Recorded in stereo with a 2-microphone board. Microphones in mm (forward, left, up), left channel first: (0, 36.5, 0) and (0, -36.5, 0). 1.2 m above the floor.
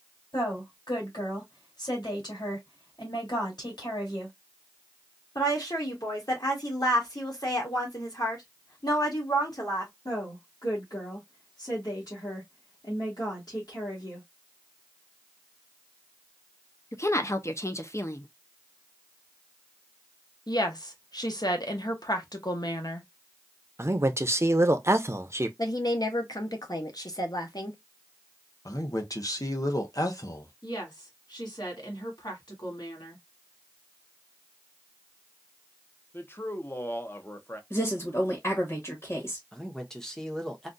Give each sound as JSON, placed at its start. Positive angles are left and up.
{"t": 0.3, "sound": "a woman speaking", "side_deg": 80, "distance_m": 2.5}
{"t": 5.3, "sound": "a woman speaking", "side_deg": 60, "distance_m": 2.0}
{"t": 10.1, "sound": "a woman speaking", "side_deg": 65, "distance_m": 1.7}
{"t": 16.9, "sound": "a woman speaking", "side_deg": 40, "distance_m": 0.5}
{"t": 20.5, "sound": "a woman speaking", "side_deg": 65, "distance_m": 0.8}
{"t": 23.8, "sound": "a man speaking", "side_deg": -40, "distance_m": 0.6}
{"t": 25.6, "sound": "a woman speaking", "side_deg": 65, "distance_m": 0.8}
{"t": 28.6, "sound": "a man speaking", "side_deg": 55, "distance_m": 0.8}
{"t": 30.6, "sound": "a woman speaking", "side_deg": 80, "distance_m": 1.9}
{"t": 36.1, "sound": "a man speaking", "side_deg": 30, "distance_m": 0.7}
{"t": 37.7, "sound": "a woman speaking", "side_deg": 40, "distance_m": 1.3}
{"t": 39.5, "sound": "a man speaking", "side_deg": 5, "distance_m": 0.8}